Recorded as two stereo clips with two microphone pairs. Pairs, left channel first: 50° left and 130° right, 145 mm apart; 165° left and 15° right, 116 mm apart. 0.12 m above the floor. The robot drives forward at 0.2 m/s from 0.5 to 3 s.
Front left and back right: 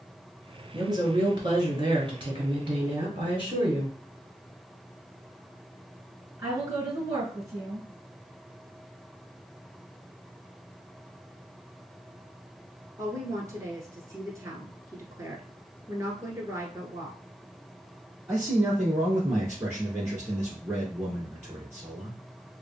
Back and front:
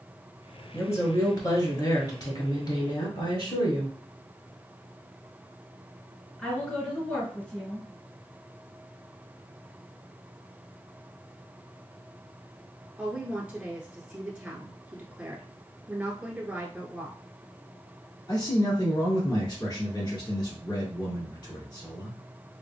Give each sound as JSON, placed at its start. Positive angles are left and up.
{"t": 0.7, "sound": "a woman speaking", "azimuth_deg": -150, "distance_m": 1.2}
{"t": 6.4, "sound": "a woman speaking", "azimuth_deg": -125, "distance_m": 1.7}
{"t": 13.0, "sound": "a woman speaking", "azimuth_deg": -85, "distance_m": 1.2}
{"t": 18.3, "sound": "a man speaking", "azimuth_deg": 170, "distance_m": 1.5}